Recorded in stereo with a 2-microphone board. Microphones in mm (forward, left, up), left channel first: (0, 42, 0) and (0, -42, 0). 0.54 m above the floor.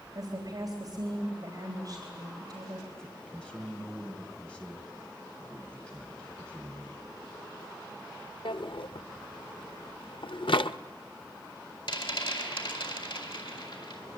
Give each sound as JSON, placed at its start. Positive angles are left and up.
{"t": 0.1, "sound": "a woman speaking", "side_deg": -45, "distance_m": 3.0}
{"t": 2.9, "sound": "a man speaking", "side_deg": 10, "distance_m": 2.5}
{"t": 8.4, "sound": "a drawer", "side_deg": 75, "distance_m": 0.5}
{"t": 11.9, "sound": "a rattle", "side_deg": 75, "distance_m": 4.0}